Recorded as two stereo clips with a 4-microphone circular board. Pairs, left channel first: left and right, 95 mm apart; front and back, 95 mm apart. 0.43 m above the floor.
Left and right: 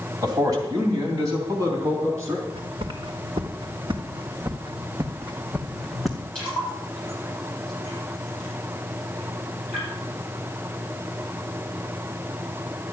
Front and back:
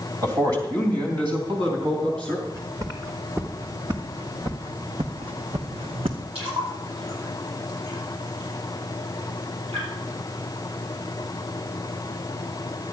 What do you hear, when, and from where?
0.2 s a man speaking: 130° right, 2.5 m; by 2.4 s 145° right, 5 m
2.5 s footsteps: 115° right, 2.5 m; by 6.2 s 175° left, 1.4 m
6.3 s a splash: 175° left, 7.5 m